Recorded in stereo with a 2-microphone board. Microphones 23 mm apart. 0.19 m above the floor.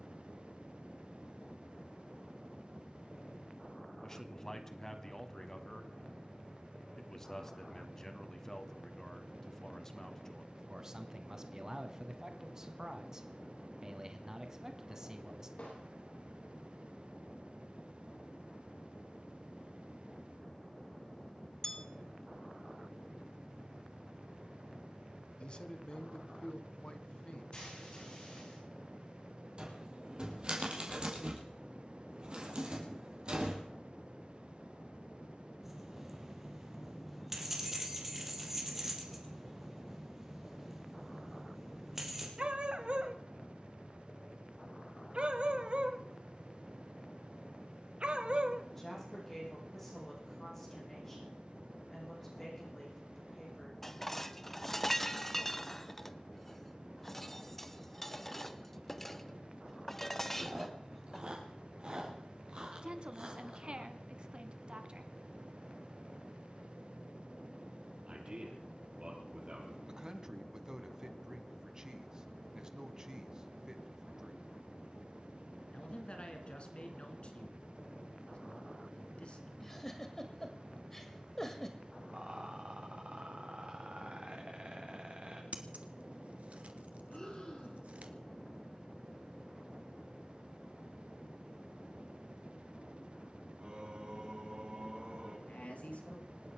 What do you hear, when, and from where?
4.0 s a man speaking: 20° left (ahead or behind), 1.3 m
10.6 s a man speaking: 25° right (ahead or behind), 1.2 m
15.6 s hammering: 70° left (ahead or behind), 9.5 m
21.6 s a bell: 20° left (ahead or behind), 1.1 m
25.4 s a man speaking: 40° left (ahead or behind), 1.3 m
27.5 s frying: 45° left (ahead or behind), 6 m
29.6 s a cupboard door: 40° right (ahead or behind), 4 m
35.6 s keys jangling: 10° right (ahead or behind), 3.5 m
42.4 s a dog barking: 50° right (ahead or behind), 1.3 m
48.8 s a woman speaking: 20° left (ahead or behind), 7 m
53.8 s dishes clattering: 10° left (ahead or behind), 0.6 m
60.3 s chewing: 45° right (ahead or behind), 5.5 m
62.8 s a woman speaking: 45° right (ahead or behind), 1.5 m
68.1 s a man speaking: 55° right (ahead or behind), 6 m
69.9 s a man speaking: 30° right (ahead or behind), 1.6 m
75.7 s a man speaking: 50° left (ahead or behind), 2.5 m
79.6 s a giggle: 10° left (ahead or behind), 1.9 m
82.1 s a rattle: 60° right (ahead or behind), 4.5 m
85.5 s scissors: 65° right (ahead or behind), 1.4 m
87.1 s breathing: 35° left (ahead or behind), 4.5 m
93.6 s singing: 60° right (ahead or behind), 9 m
95.5 s a man speaking: 75° left (ahead or behind), 3.5 m